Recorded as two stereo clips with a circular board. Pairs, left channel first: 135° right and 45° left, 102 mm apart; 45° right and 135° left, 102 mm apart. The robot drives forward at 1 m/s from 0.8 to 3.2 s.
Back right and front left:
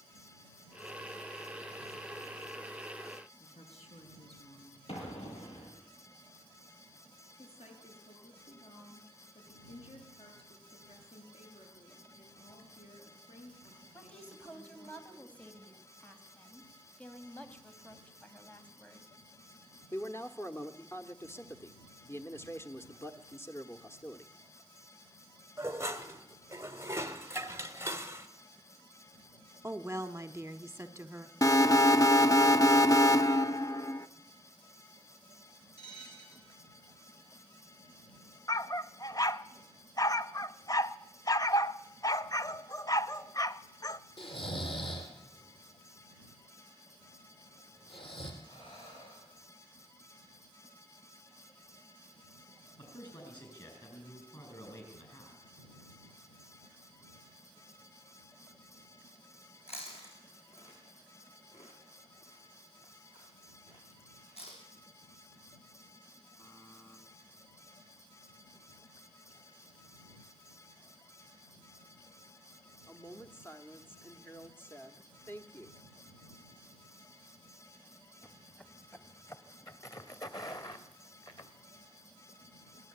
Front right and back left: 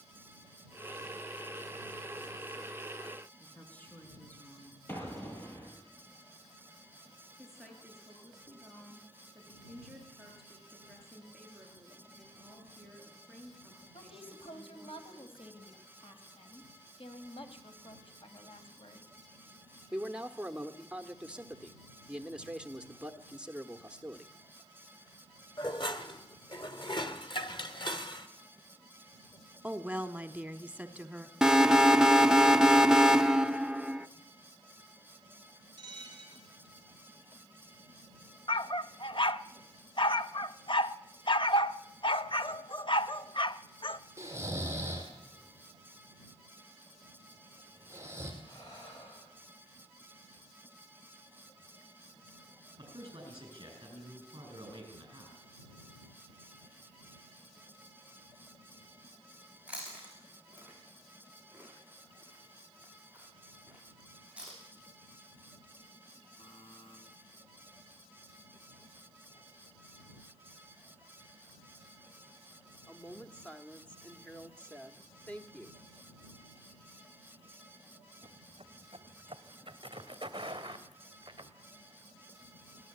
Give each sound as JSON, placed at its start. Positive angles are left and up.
{"t": 3.4, "sound": "a woman speaking", "azimuth_deg": -120, "distance_m": 6.0}
{"t": 4.9, "sound": "an explosion", "azimuth_deg": -115, "distance_m": 6.5}
{"t": 7.4, "sound": "a woman speaking", "azimuth_deg": -140, "distance_m": 7.5}
{"t": 13.9, "sound": "a woman speaking", "azimuth_deg": -60, "distance_m": 3.0}
{"t": 19.9, "sound": "a man speaking", "azimuth_deg": -160, "distance_m": 1.2}
{"t": 25.6, "sound": "dishes clattering", "azimuth_deg": -15, "distance_m": 1.6}
{"t": 29.6, "sound": "a woman speaking", "azimuth_deg": 70, "distance_m": 1.1}
{"t": 31.4, "sound": "an alarm", "azimuth_deg": -150, "distance_m": 0.8}
{"t": 35.8, "sound": "a bell", "azimuth_deg": 180, "distance_m": 4.5}
{"t": 38.5, "sound": "a dog barking", "azimuth_deg": -80, "distance_m": 0.6}
{"t": 44.2, "sound": "snoring", "azimuth_deg": -165, "distance_m": 4.0}
{"t": 48.4, "sound": "breathing", "azimuth_deg": -95, "distance_m": 10.0}
{"t": 52.8, "sound": "a man speaking", "azimuth_deg": 180, "distance_m": 6.0}
{"t": 59.7, "sound": "chewing", "azimuth_deg": -150, "distance_m": 7.0}
{"t": 66.4, "sound": "a buzzer", "azimuth_deg": -65, "distance_m": 4.5}
{"t": 72.9, "sound": "a woman speaking", "azimuth_deg": -105, "distance_m": 1.3}
{"t": 78.2, "sound": "footsteps", "azimuth_deg": 140, "distance_m": 1.0}